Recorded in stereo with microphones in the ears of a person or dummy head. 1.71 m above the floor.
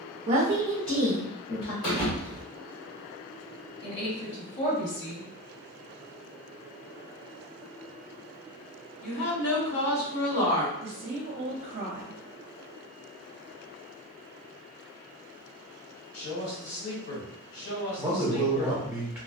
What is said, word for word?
Wealthy indeed, replied Peter. In eight fifty-four B C, you have no cause for alarm. The same old cry. Show us the sleeper. Show us Mother the sleeper. Mother will not need to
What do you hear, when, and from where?
0.3 s a woman speaking: 30° right (ahead or behind), 0.5 m; by 1.7 s 30° left (ahead or behind), 0.9 m
1.8 s a thud: 50° left (ahead or behind), 1.6 m
3.8 s a woman speaking: 65° left (ahead or behind), 1.6 m
9.0 s a woman speaking: 50° left (ahead or behind), 1.4 m
10.8 s a woman speaking: 40° right (ahead or behind), 0.5 m
16.1 s a man speaking: 75° left (ahead or behind), 1.5 m
18.0 s a man speaking: 15° right (ahead or behind), 0.8 m